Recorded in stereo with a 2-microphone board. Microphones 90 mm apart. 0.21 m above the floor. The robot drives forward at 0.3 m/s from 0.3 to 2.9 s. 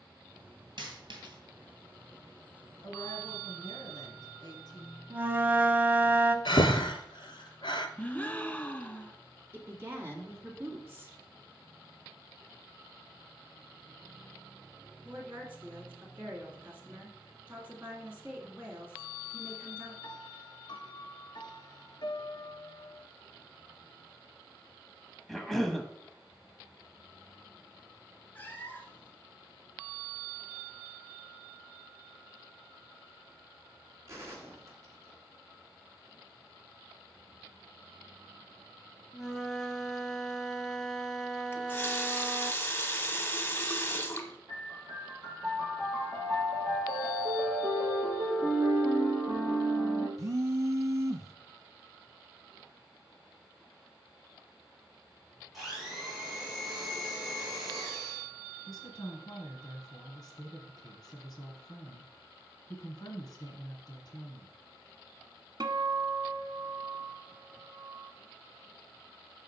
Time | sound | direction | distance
0.8 | a dropped coin | 70° right (ahead or behind) | 1.8 m
2.8 | a woman speaking | 50° left (ahead or behind) | 2 m
5.1 | a flute | 25° right (ahead or behind) | 0.6 m
6.5 | breathing | 80° left | 0.7 m
8.0 | a gasp | 20° left (ahead or behind) | 0.5 m
9.5 | a woman speaking | 30° right (ahead or behind) | 1.7 m
15.0 | a woman speaking | 25° right (ahead or behind) | 2 m
20.0 | a piano | 75° left (ahead or behind) | 0.6 m
25.3 | a cough | centre (ahead or behind) | 1.0 m
28.4 | a cat meowing | 20° left (ahead or behind) | 1.1 m
34.1 | a gunshot | 40° right (ahead or behind) | 1.9 m
39.1 | a flute | 5° left (ahead or behind) | 0.6 m
41.5 | a running tap | 25° left (ahead or behind) | 0.8 m
44.5 | a piano | 10° right (ahead or behind) | 2.5 m
50.2 | a phone buzzing | 40° right (ahead or behind) | 0.5 m
55.5 | a blender | centre (ahead or behind) | 3.5 m
58.7 | a woman speaking | 50° left (ahead or behind) | 2 m
65.6 | a guitar | 55° right (ahead or behind) | 0.6 m